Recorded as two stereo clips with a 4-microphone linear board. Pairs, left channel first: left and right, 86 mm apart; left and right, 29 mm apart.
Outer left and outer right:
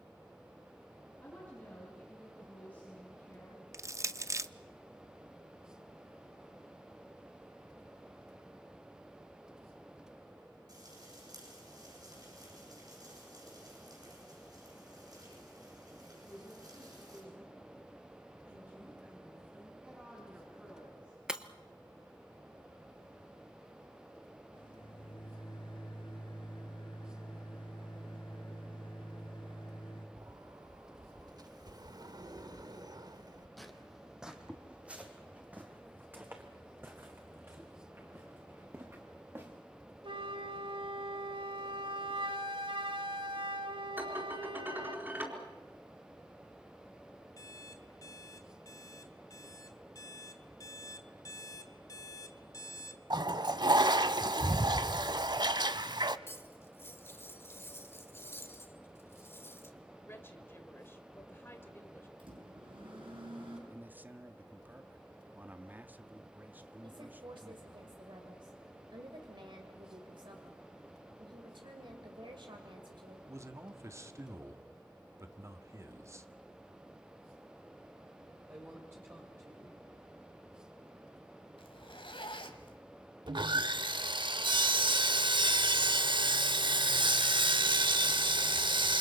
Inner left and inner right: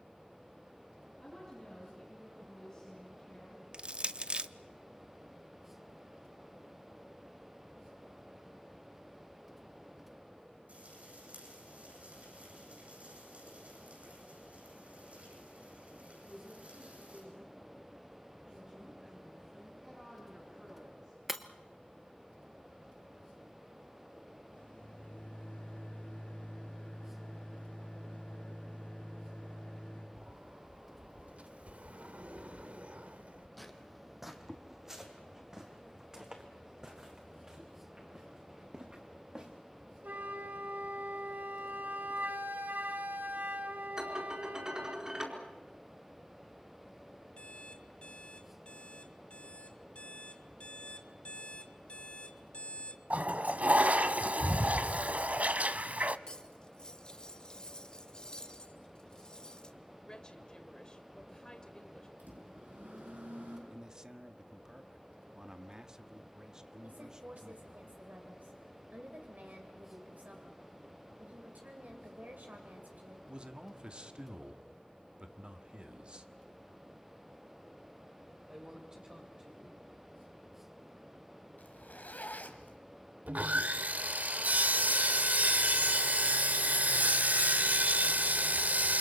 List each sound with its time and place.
1.2 s a woman speaking: 20° left (ahead or behind), 7 m
3.7 s crushing: 35° right (ahead or behind), 0.5 m
10.7 s frying: 55° right (ahead or behind), 9.5 m
16.2 s a woman speaking: 25° right (ahead or behind), 8.5 m
19.8 s a woman speaking: 10° right (ahead or behind), 4.5 m
21.3 s breaking glass: 10° right (ahead or behind), 1.1 m
24.5 s a microwave: 70° left (ahead or behind), 2.5 m
30.2 s a sliding door: 50° right (ahead or behind), 0.9 m
33.6 s footsteps: centre (ahead or behind), 1.6 m; by 39.5 s 30° right (ahead or behind), 5 m
40.0 s a flute: 85° right, 1.4 m
44.0 s dishes clattering: 25° right (ahead or behind), 4.5 m
47.4 s an alarm clock: 40° left (ahead or behind), 1.1 m
53.1 s a toilet flushing: 60° right (ahead or behind), 0.7 m
56.3 s cutlery clinking: 30° left (ahead or behind), 1.3 m
60.0 s a woman speaking: 25° left (ahead or behind), 1.9 m
62.2 s a microwave: 85° right, 6.5 m
63.7 s a man speaking: 20° right (ahead or behind), 0.8 m
66.8 s a woman speaking: 70° right (ahead or behind), 2 m
73.3 s a man speaking: 35° right (ahead or behind), 1.2 m
78.5 s a woman speaking: 30° right (ahead or behind), 3 m
81.6 s a zipper: 80° left, 1.7 m
83.3 s sawing: 65° right (ahead or behind), 0.7 m